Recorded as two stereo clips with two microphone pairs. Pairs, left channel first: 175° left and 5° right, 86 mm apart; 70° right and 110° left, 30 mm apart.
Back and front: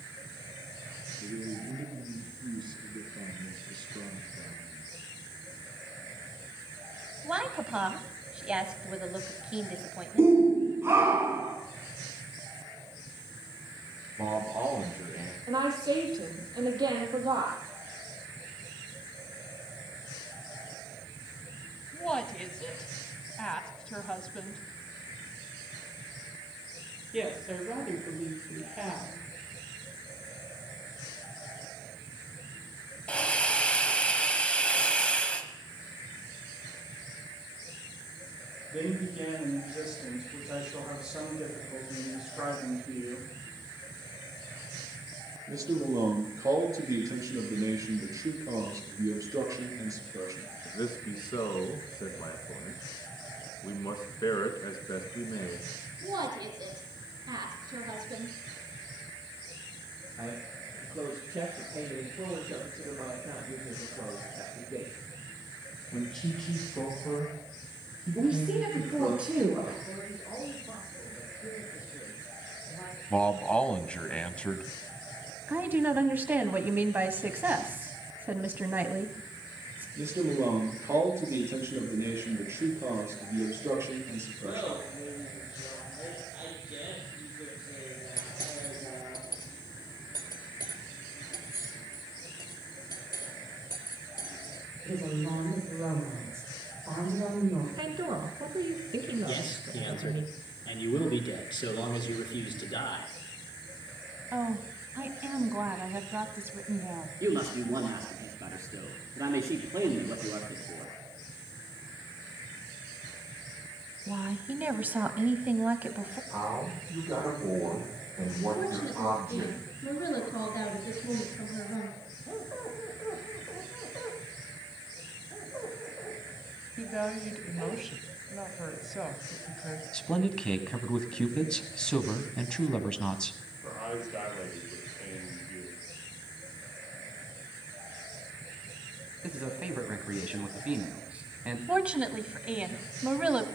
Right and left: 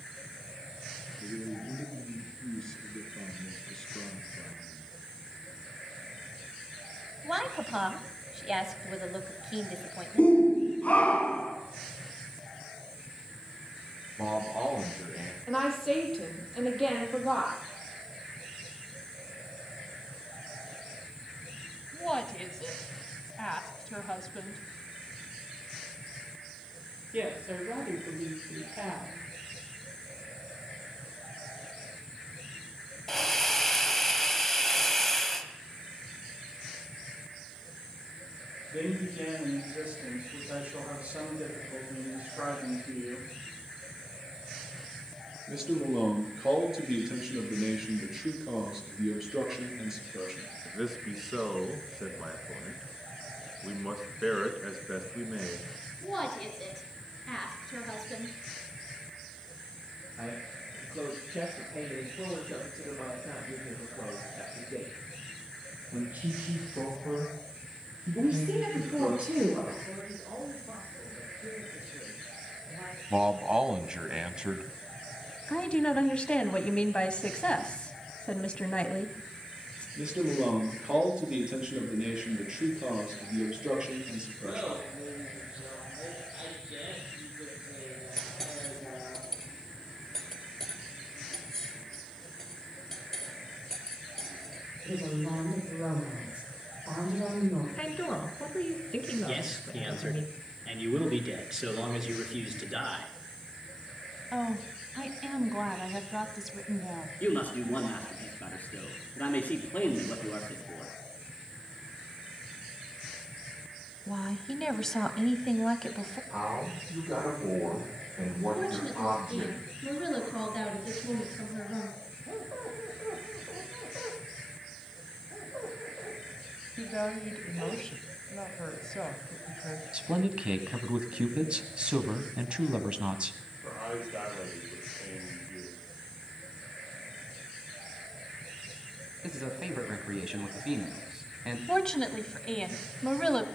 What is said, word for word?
Ele único use of the farm is the strong farm. Why, Papa? She asked with a look of keen disappointment. Bob Ollinger, Aunt. And I saved him, and again forgot. What is it? Asked her husband. Yes, I rather believe we have. Then began an existence which I shall have some difficulty in describing to you. Mister Malone called to the attention of the nation the true cause of the obstruction and suppression. If this be so, said my opponent, we must bear it as best we may. What is it? Asked her husband. I closed chest of paper in full and shall consider my account using her clothes at the gate. When Kiki spoke her, we've seen it before too. Bob Ollinger answered. I do not understand what you mean by success, said Mister Knightley. Mister Malone called to the attention of the nation the true cause of the obstruction and suppression. Well, I guess you could say that as a... It was a long romance, founded on North. Pandora, what were you thinking of? Yes, he answered. And you will be dead so long as you refuse to die. Oh, I am glad I have brought this written down. You must do one masterpiece about her still, that I may see plainly what you are fit for. Why, he never saw anything like it before. How you got aboard, and what your object. Marilla called out at this moment from her room. He valued emotion, not her itself. Splendid cake covered with cupids, silver, and true lovers' knots. Her eyes dilated with pain and fear. This is a favorite recreation with the females. And fortunately for Anne, Marilla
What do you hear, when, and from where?
1.2 s a man speaking: straight ahead, 3.5 m
7.2 s a woman speaking: 55° left, 1.4 m
10.2 s a shout: 55° right, 2 m
14.2 s a man speaking: 60° left, 6.5 m
15.5 s a woman speaking: 25° left, 5.5 m
21.9 s a woman speaking: 125° right, 1.0 m
27.1 s a woman speaking: 80° left, 4 m
33.1 s a hiss: 140° right, 1.5 m
38.7 s a man speaking: 75° left, 9 m
45.5 s a man speaking: 35° left, 4 m
50.6 s a man speaking: 165° right, 2.5 m
56.0 s a woman speaking: 20° left, 3.5 m
60.2 s a man speaking: 50° left, 3.5 m
65.9 s a man speaking: 95° left, 6.5 m
68.2 s a woman speaking: 70° left, 3.5 m
69.8 s a man speaking: 110° left, 7.5 m
73.1 s a man speaking: 115° left, 1.1 m
75.5 s a woman speaking: 50° right, 1.2 m
80.0 s a man speaking: 50° left, 5 m
84.4 s laughter: 60° left, 4 m
88.2 s cutlery clinking: 155° right, 2.5 m
94.8 s a woman speaking: 50° left, 9 m
97.7 s a woman speaking: 15° right, 2.5 m
99.3 s a man speaking: straight behind, 3.5 m
104.3 s a woman speaking: 30° left, 1.2 m
107.2 s a man speaking: 35° right, 2.5 m
114.1 s a woman speaking: 25° right, 1.0 m
116.3 s a man speaking: 65° left, 10 m
118.5 s a woman speaking: 140° right, 2.5 m
122.3 s a squeak: 90° left, 4 m
126.8 s a woman speaking: 90° right, 1.0 m
129.9 s a man speaking: 100° left, 1.4 m
133.6 s a man speaking: 75° left, 6.5 m
139.2 s a man speaking: 55° left, 1.3 m
141.7 s a woman speaking: 55° right, 1.1 m